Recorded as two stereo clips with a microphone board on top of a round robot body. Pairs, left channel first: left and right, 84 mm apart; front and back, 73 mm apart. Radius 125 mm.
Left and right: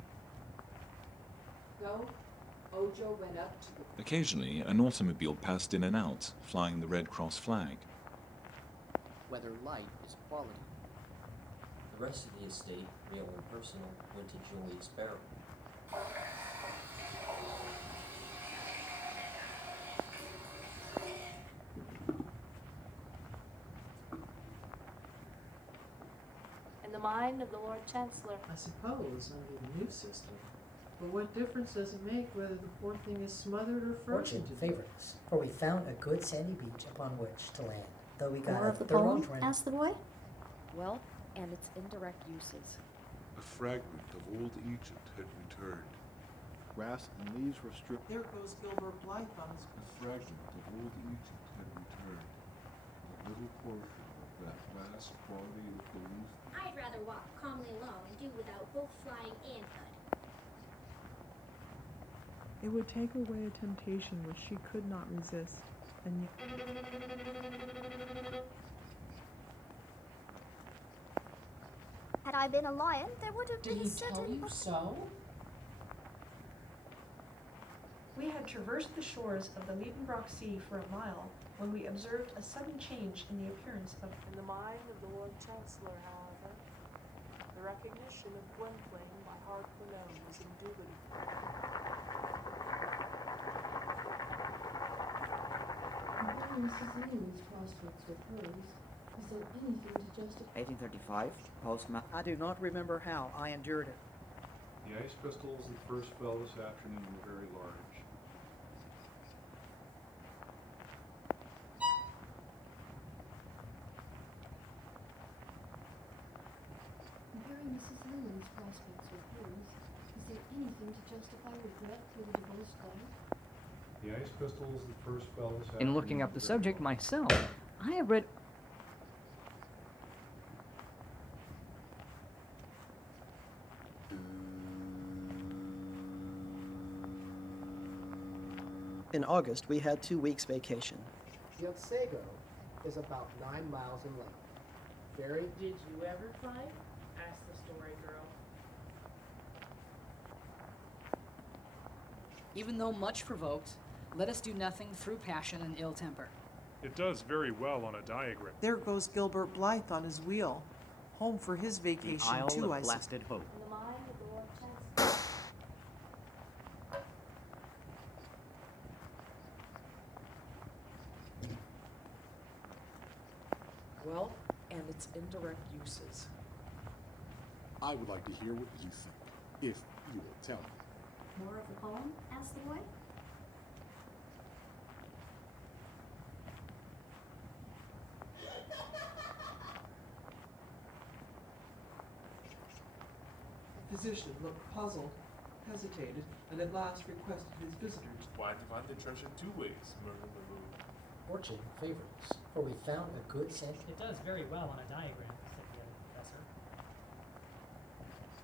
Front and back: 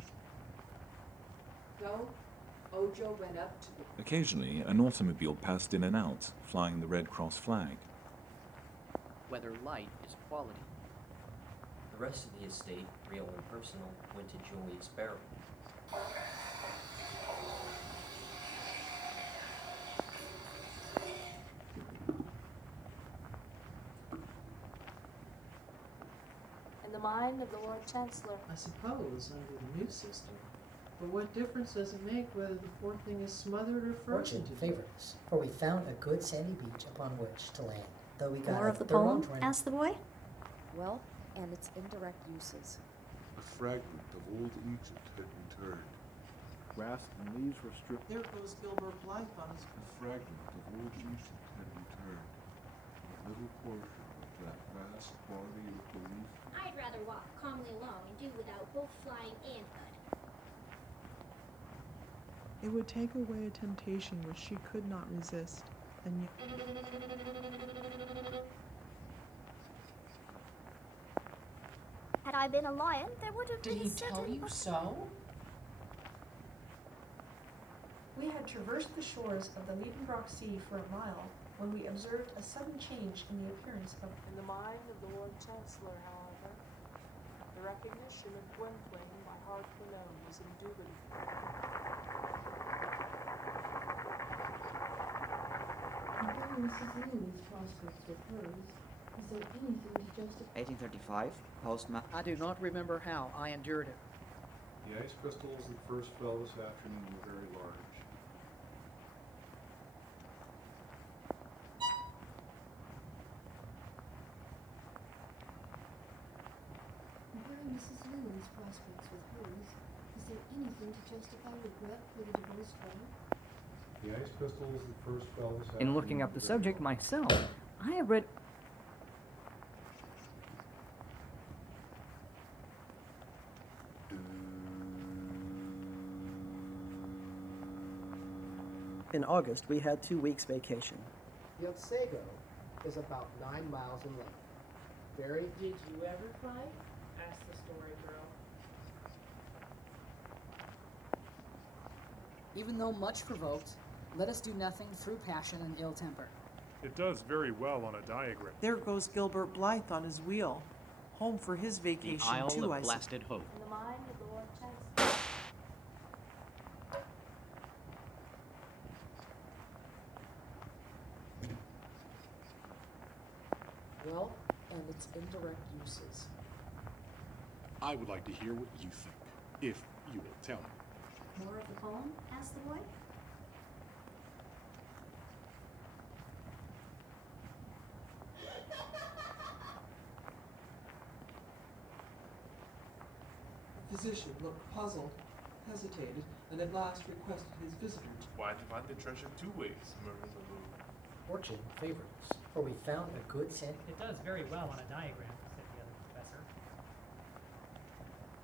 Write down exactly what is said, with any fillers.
So, Ojo went up to the... Occasionally, an automobile passed in and out, flying the Red Cross flag. Whether light is quality. The rest of the estate, real and personal, went to Julius Barrow. In the mind of the Lord Chancellor. I suppose, under the new system. But what difference does it make whether the poor thing is smothered or frozen? Fortune favored us, for we found a good sandy beach upon which to land, though we got More of the poem? Asked the boy. Well, and its indirect uses. A fragment of old Egypt had returned. Grass and leaves were stripped. There goes Gilbert Blythe on his... A fragment of old Egypt had returned. A little portion of that vast quality of belief. I'd rather walk calmly along and do without both flying and cutting. It would take away a temptation which she could not resist, and yet... Had I been a lion, there would have Did been certain... Did he tell you so? We had traversed the shores of the Liebenbrock Sea for a mile when we observed a sudden change in the appearance of... In the mind of the Lord Chancellor, however, the recognition of Gwynplaine by Hardquanonne was indubitable. Missus Lee's prospects with hers. Is there anything to justify? eighteen thirty-five, postman. I do not remember how I endured it. The ice crystals that first fell this afternoon were very large. Comparing Missus Lee's prospects with hers, is there anything to justify regret for the divorce trial? The ice crystals that first fell this In looking up the subject myself, I have read... In August, we had two weeks vacation. The Otsego is about nine miles in length. Very... Did you ever fight? Asked the story girl. Even though much provoked, let us do nothing through passion and ill temper. It does very well on a diagram. There goes Gilbert Blythe on his wheel. Home for his vacation, the Isle too, of I Blasted Hope. In the mind of the Lord Chancellor. Wealth and its indirect uses. I would like to hear what you think, if you will tell me. More of the poem? Asked the boy. The physician looked puzzled, hesitated, and at last requested his visitors. Why divide the treasure two ways, murmured the moon. Fortune favored us, for we found a good scent. It does very well on a diagram, said the other professor.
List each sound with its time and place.
1.8 s a woman speaking: 140° right, 9.5 m; by 3.9 s 135° right, 8.5 m
4.0 s a man speaking: 175° right, 0.7 m
9.3 s a man speaking: 115° right, 1.2 m
11.9 s a man speaking: 110° right, 4.5 m
15.9 s a running tap: 155° right, 4 m
21.8 s footsteps: 155° left, 0.5 m; by 26.1 s straight behind, 4 m
26.8 s a woman speaking: 20° right, 2 m
28.5 s a woman speaking: 155° right, 7 m
34.1 s a man speaking: 145° left, 2.5 m
38.5 s a woman speaking: 100° right, 1.7 m
40.7 s a woman speaking: 160° left, 1.2 m
43.4 s a man speaking: 175° left, 2 m
46.8 s a man speaking: 10° right, 1.1 m
48.1 s a woman speaking: 150° left, 6.5 m
49.8 s a man speaking: 120° left, 5 m
56.5 s a woman speaking: 175° right, 9.5 m
62.6 s a woman speaking: 100° left, 0.8 m
66.4 s a violin: 175° left, 0.8 m
72.2 s a woman speaking: 45° left, 0.9 m
73.6 s a woman speaking: 95° right, 5 m
78.2 s a woman speaking: 170° right, 4 m
84.2 s a woman speaking: 40° right, 2 m
91.1 s chopping: 50° left, 1.4 m
96.2 s a woman speaking: 115° right, 4 m
100.5 s a man speaking: 75° left, 1.2 m
102.1 s a man speaking: 50° left, 0.9 m
104.8 s a man speaking: 165° right, 6 m
111.8 s a violin: 165° right, 4.5 m
117.3 s a woman speaking: 165° right, 5 m
124.0 s a man speaking: 175° right, 3.5 m
125.8 s a man speaking: 25° left, 0.7 m
127.3 s a thud: 5° left, 0.6 m
134.1 s singing: 60° left, 2 m
139.1 s a man speaking: 10° left, 0.7 m
141.6 s a man speaking: 40° right, 2.0 m
145.6 s a woman speaking: 165° right, 8 m
152.6 s a man speaking: 10° left, 1.7 m
156.8 s a man speaking: 170° left, 0.8 m
158.6 s a woman speaking: 45° left, 1.2 m
162.0 s a man speaking: 70° left, 1.1 m
163.5 s a woman speaking: 110° right, 6 m
165.0 s a gunshot: 75° left, 0.7 m
166.9 s tapping: 165° right, 5 m
171.4 s a thud: 120° left, 7.5 m
174.0 s a woman speaking: straight ahead, 3 m
177.8 s a man speaking: 105° left, 1.4 m
181.4 s a woman speaking: 160° left, 5.5 m
188.3 s laughter: 135° left, 4.5 m
193.8 s a woman speaking: 165° right, 9 m
198.4 s a man speaking: 110° left, 4 m
201.3 s a man speaking: 120° right, 3.5 m
203.9 s a man speaking: 110° left, 3 m